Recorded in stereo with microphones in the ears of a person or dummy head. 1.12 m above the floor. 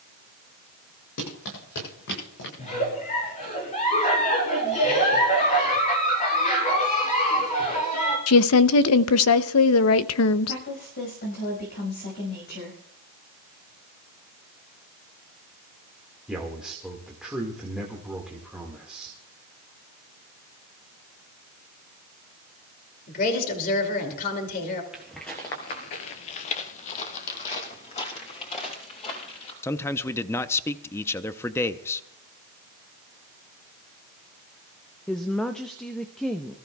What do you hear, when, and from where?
1.2 s running footsteps: 60° left (ahead or behind), 9 m
2.6 s a giggle: 35° left (ahead or behind), 5 m
8.3 s a woman speaking: 65° left (ahead or behind), 0.7 m
10.5 s a woman speaking: 45° left (ahead or behind), 5.5 m
16.3 s a man speaking: 5° right (ahead or behind), 1.8 m
23.1 s a woman speaking: 45° left (ahead or behind), 2.5 m
24.9 s footsteps: 5° right (ahead or behind), 1.6 m; by 29.5 s 35° left (ahead or behind), 5.5 m
29.6 s a man speaking: 15° left (ahead or behind), 0.6 m
35.1 s a woman speaking: centre (ahead or behind), 0.7 m